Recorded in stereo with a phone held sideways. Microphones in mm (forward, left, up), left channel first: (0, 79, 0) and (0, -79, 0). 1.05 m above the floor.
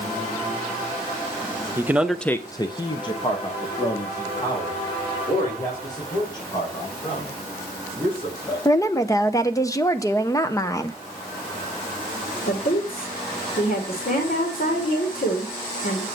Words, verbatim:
He can undertake to heave Jakarta off the throne into power, or he has to support Jakarta on the throne. You're so special. Remember, though, that it is your doing, not mine. The boots, we had to stand outside here, too, and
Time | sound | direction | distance
1.8 | a man speaking | 15° right (ahead or behind) | 0.9 m
8.7 | a woman speaking | 20° left (ahead or behind) | 0.7 m
12.5 | a woman speaking | 75° left (ahead or behind) | 2.5 m